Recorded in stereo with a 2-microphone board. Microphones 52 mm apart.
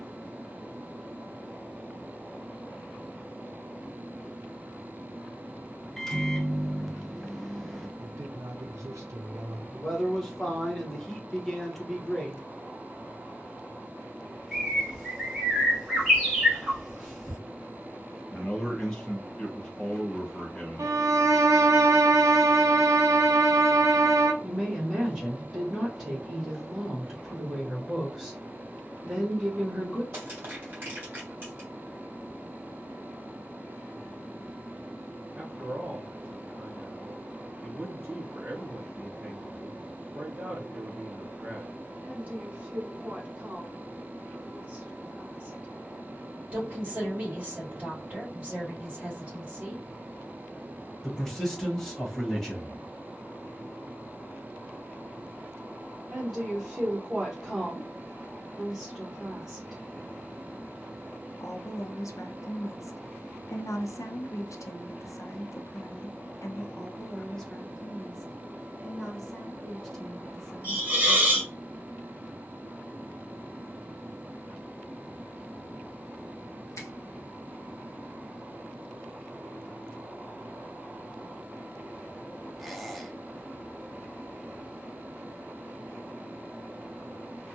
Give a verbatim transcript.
Did not exist in yellow. The weather was fine and the heat began to be great. Another instant, it was all over for him. You may imagine it did not take Edith long to put away her books, then giving her good... After all, it wouldn't do for everyone to be thankful, for I doubt if there would be enough gratitude. And do you feel quite calm? Don't consider me, said the doctor, observing his hesitancy. The persistence of religion. And do you feel quite calm? Rostóv asked. All below was wrapped in mist, and not a sound reached him but the sigh of the prairie, and the all below was wrapped in mist, and not a sound reached him but the sigh of the prairie.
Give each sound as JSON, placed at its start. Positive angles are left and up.
{"t": 6.0, "sound": "a microwave", "side_deg": 10, "distance_m": 0.6}
{"t": 8.0, "sound": "a man speaking", "side_deg": -80, "distance_m": 0.6}
{"t": 9.7, "sound": "a man speaking", "side_deg": 5, "distance_m": 1.2}
{"t": 14.5, "sound": "a bird", "side_deg": -5, "distance_m": 1.8}
{"t": 18.3, "sound": "a man speaking", "side_deg": 15, "distance_m": 1.4}
{"t": 20.8, "sound": "a violin", "side_deg": -70, "distance_m": 0.5}
{"t": 24.4, "sound": "a woman speaking", "side_deg": -5, "distance_m": 1.7}
{"t": 30.1, "sound": "crushing", "side_deg": -35, "distance_m": 2.0}
{"t": 35.4, "sound": "a man speaking", "side_deg": -50, "distance_m": 1.4}
{"t": 42.0, "sound": "a woman speaking", "side_deg": -25, "distance_m": 1.4}
{"t": 46.5, "sound": "a woman speaking", "side_deg": -30, "distance_m": 2.0}
{"t": 51.0, "sound": "a man speaking", "side_deg": 10, "distance_m": 1.4}
{"t": 56.1, "sound": "a woman speaking", "side_deg": -5, "distance_m": 1.4}
{"t": 61.4, "sound": "a woman speaking", "side_deg": 80, "distance_m": 0.6}
{"t": 66.7, "sound": "a woman speaking", "side_deg": 10, "distance_m": 1.2}
{"t": 70.6, "sound": "a hiss", "side_deg": -30, "distance_m": 1.8}
{"t": 76.8, "sound": "a finger snap", "side_deg": 85, "distance_m": 0.7}
{"t": 82.6, "sound": "a squeak", "side_deg": 0, "distance_m": 0.6}